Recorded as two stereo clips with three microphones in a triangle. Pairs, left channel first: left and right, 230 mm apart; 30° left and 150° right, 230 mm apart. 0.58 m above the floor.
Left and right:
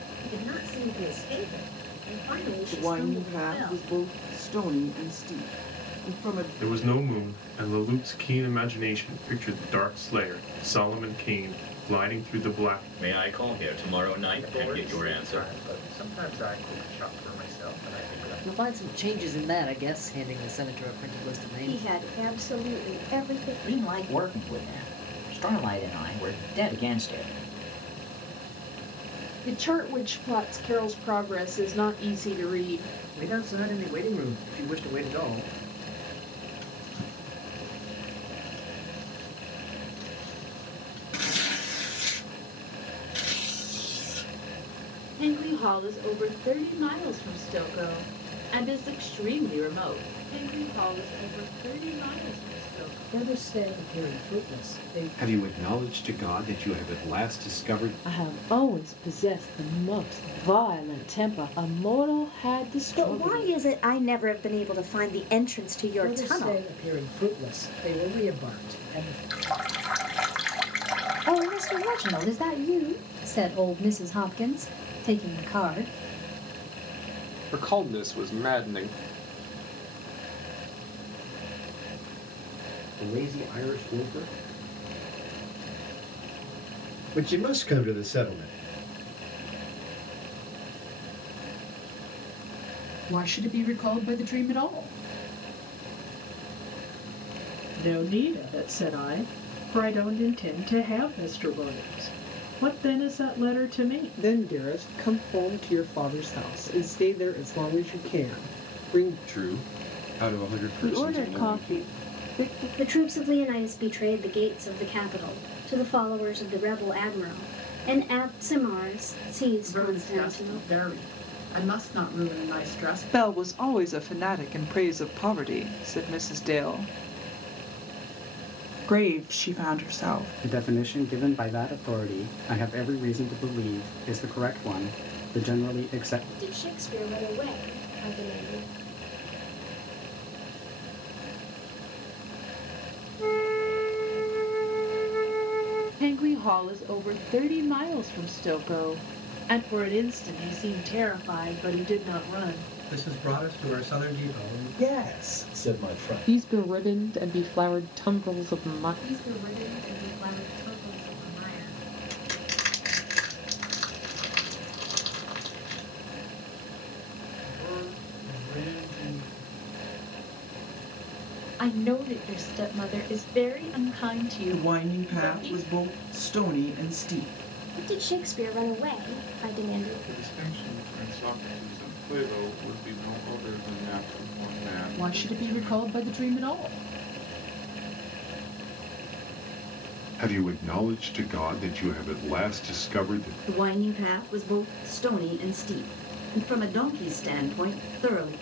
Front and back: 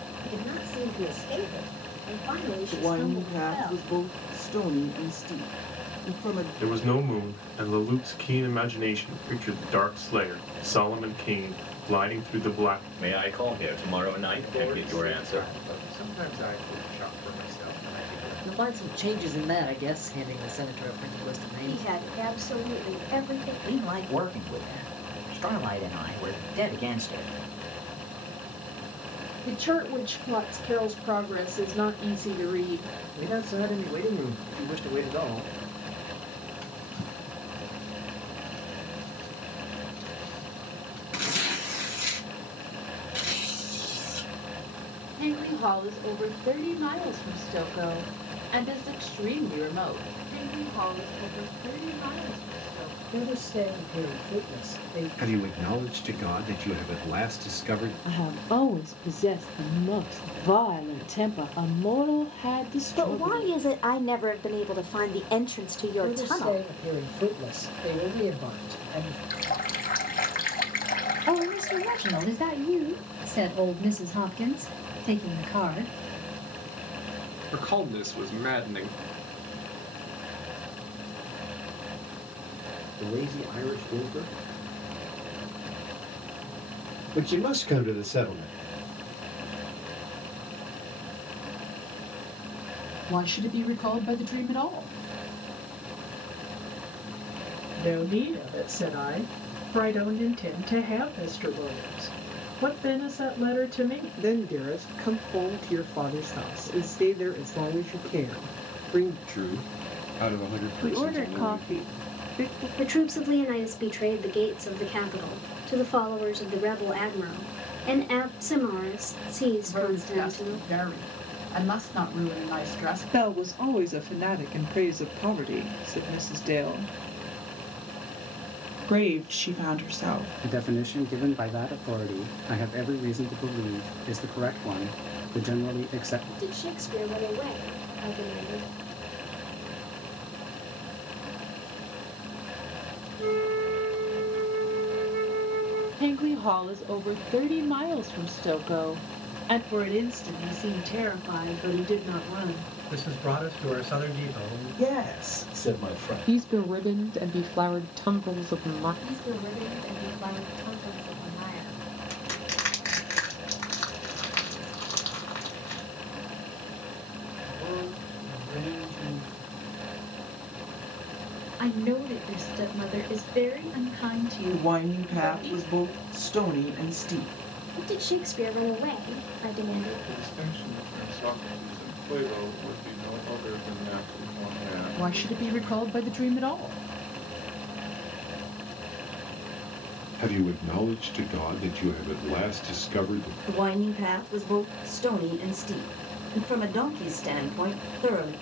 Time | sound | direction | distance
0.2 | a woman speaking | 105° right | 2.5 m
2.7 | a woman speaking | 40° right | 1.3 m
6.6 | a man speaking | 90° right | 3.5 m
13.0 | a man speaking | 75° right | 2.5 m
14.4 | a man speaking | 100° right | 4 m
18.4 | a man speaking | 125° right | 1.1 m
21.7 | a woman speaking | 105° right | 4 m
23.6 | a man speaking | 160° left | 1.3 m
29.4 | a woman speaking | 170° left | 1.2 m
33.2 | a man speaking | 100° right | 1.4 m
36.6 | a drawer | 65° right | 2.5 m
41.1 | tearing paper | 70° right | 3.5 m
45.2 | a woman speaking | 115° right | 2.0 m
50.3 | a woman speaking | 105° right | 3.5 m
53.1 | a man speaking | 100° right | 2.5 m
55.2 | a man speaking | 130° right | 1.6 m
58.0 | a woman speaking | 60° left | 0.7 m
63.0 | a woman speaking | 85° left | 0.7 m
66.0 | a man speaking | 85° right | 2 m
69.3 | a running tap | 5° right | 0.6 m
71.3 | a woman speaking | 155° right | 1.3 m
77.5 | a man speaking | 155° right | 1.1 m
83.0 | a man speaking | 85° right | 1.0 m
87.2 | a man speaking | 95° right | 2 m
93.1 | a woman speaking | 90° left | 0.9 m
97.8 | a woman speaking | 110° right | 4 m
104.2 | a woman speaking | 135° left | 0.8 m
109.3 | a man speaking | 65° left | 0.9 m
110.8 | a woman speaking | 135° left | 0.7 m
112.8 | a woman speaking | 60° right | 1.9 m
119.7 | a woman speaking | 100° right | 4 m
123.1 | a woman speaking | 175° left | 0.8 m
128.9 | a woman speaking | 155° right | 0.8 m
130.4 | a man speaking | 155° left | 0.8 m
136.3 | a woman speaking | 75° right | 4 m
143.2 | a flute | 175° left | 1.5 m
146.0 | a woman speaking | 100° right | 0.8 m
149.7 | a woman speaking | 95° right | 2.5 m
152.9 | a man speaking | 65° right | 3 m
154.8 | a man speaking | 60° right | 2 m
156.3 | a woman speaking | 120° right | 0.6 m
159.0 | a woman speaking | 100° right | 3 m
162.1 | crushing | 50° right | 1.6 m
167.4 | a man speaking | 85° right | 4 m
171.6 | a woman speaking | straight behind | 1.8 m
174.5 | a woman speaking | 110° right | 3.5 m
177.8 | a woman speaking | 115° right | 1.4 m
180.1 | a man speaking | 110° right | 2.5 m
185.0 | a woman speaking | 50° right | 1.1 m
190.2 | a man speaking | straight ahead | 1.4 m
193.5 | a woman speaking | 95° right | 2 m